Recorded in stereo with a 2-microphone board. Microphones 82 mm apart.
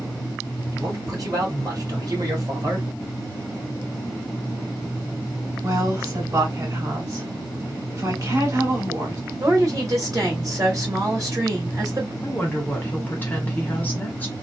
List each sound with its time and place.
0.7 s a man speaking: 50° right (ahead or behind), 1.9 m
5.6 s a woman speaking: 40° right (ahead or behind), 1.7 m
9.4 s a woman speaking: 45° right (ahead or behind), 2.0 m
12.2 s a woman speaking: 20° left (ahead or behind), 1.3 m